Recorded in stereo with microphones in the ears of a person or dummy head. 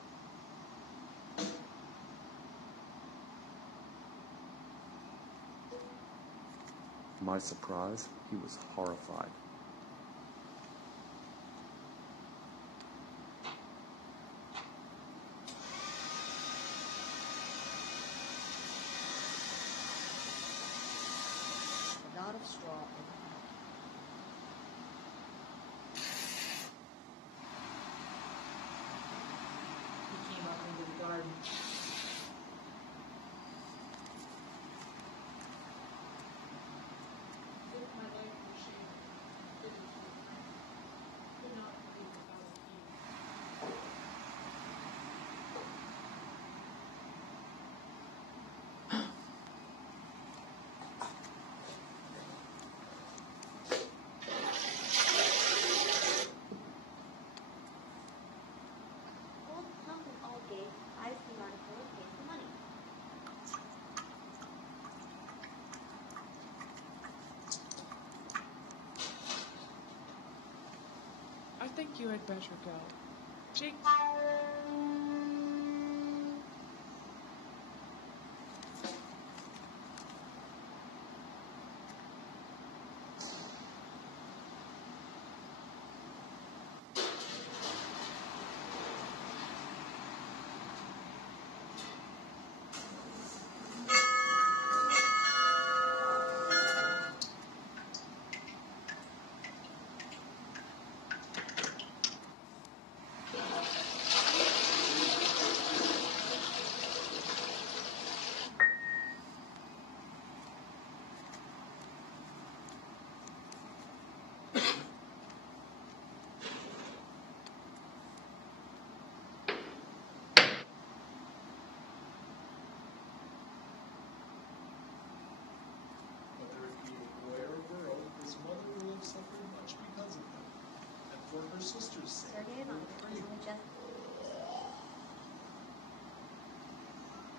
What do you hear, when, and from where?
1.4 s a snare drum: 60° left (ahead or behind), 8 m
5.7 s a cowbell: 35° left (ahead or behind), 6 m
7.2 s a man speaking: 20° right (ahead or behind), 0.5 m
13.4 s ticking: 30° right (ahead or behind), 1.6 m
15.5 s a hair dryer: 50° left (ahead or behind), 8.5 m
22.0 s a woman speaking: 20° left (ahead or behind), 1.9 m
25.9 s tearing paper: 50° left (ahead or behind), 2.5 m
30.1 s a woman speaking: 30° right (ahead or behind), 3.5 m
31.4 s tearing paper: 30° left (ahead or behind), 9 m
37.6 s a woman speaking: 60° left (ahead or behind), 5.5 m
43.6 s a clink: 20° left (ahead or behind), 6 m
45.5 s writing: 55° left (ahead or behind), 6 m
48.9 s a gasp: 10° left (ahead or behind), 0.8 m
50.8 s footsteps: 20° left (ahead or behind), 5 m; by 53.9 s 5° left (ahead or behind), 3.5 m
54.2 s a toilet flushing: 35° right (ahead or behind), 1.6 m
56.4 s a crack: 55° right (ahead or behind), 1.4 m
59.5 s a woman speaking: 5° left (ahead or behind), 4 m
63.3 s a running tap: 75° right (ahead or behind), 1.5 m
67.5 s a gunshot: 70° left (ahead or behind), 1.7 m
69.0 s crushing: 45° left (ahead or behind), 4 m
71.6 s a woman speaking: 50° left (ahead or behind), 1.0 m
73.8 s a flute: 80° left, 3 m
78.8 s a snare drum: 50° left (ahead or behind), 2.5 m
83.2 s a pop: 20° right (ahead or behind), 2.5 m
87.0 s crushing: 40° left (ahead or behind), 7.5 m
92.7 s a chime: 10° right (ahead or behind), 3 m
97.2 s dripping: 50° left (ahead or behind), 9.5 m
103.3 s a toilet flushing: 40° left (ahead or behind), 1.3 m
108.6 s a piano: 70° left (ahead or behind), 1.4 m
114.5 s a cough: 65° left (ahead or behind), 1.0 m
116.4 s a zipper: 80° right, 5 m
119.5 s a door slam: centre (ahead or behind), 0.5 m
126.4 s a man speaking: 55° left (ahead or behind), 2.5 m
132.2 s a woman speaking: 5° right (ahead or behind), 2.5 m
133.7 s snoring: 15° left (ahead or behind), 6 m